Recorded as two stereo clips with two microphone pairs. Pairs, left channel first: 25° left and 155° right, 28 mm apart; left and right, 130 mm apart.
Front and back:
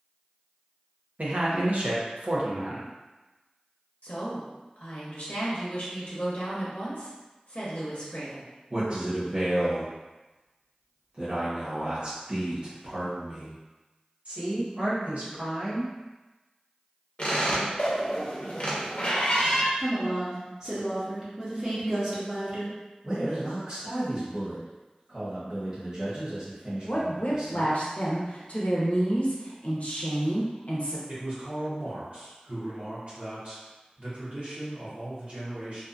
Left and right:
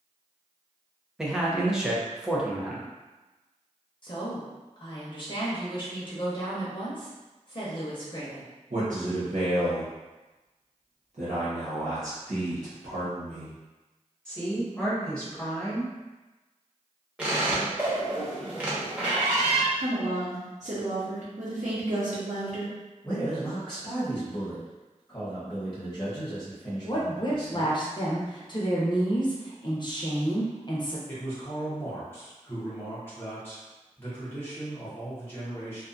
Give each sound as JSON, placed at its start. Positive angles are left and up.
{"t": 1.2, "sound": "a man speaking", "azimuth_deg": -170, "distance_m": 0.6}
{"t": 4.0, "sound": "a woman speaking", "azimuth_deg": 50, "distance_m": 0.7}
{"t": 8.7, "sound": "a man speaking", "azimuth_deg": -100, "distance_m": 1.0}
{"t": 14.2, "sound": "a woman speaking", "azimuth_deg": 175, "distance_m": 1.6}
{"t": 17.2, "sound": "a squeak", "azimuth_deg": -10, "distance_m": 0.7}
{"t": 19.8, "sound": "a woman speaking", "azimuth_deg": -95, "distance_m": 0.8}
{"t": 23.0, "sound": "a man speaking", "azimuth_deg": 160, "distance_m": 1.1}
{"t": 26.8, "sound": "a woman speaking", "azimuth_deg": 45, "distance_m": 0.6}
{"t": 31.1, "sound": "a man speaking", "azimuth_deg": 165, "distance_m": 0.8}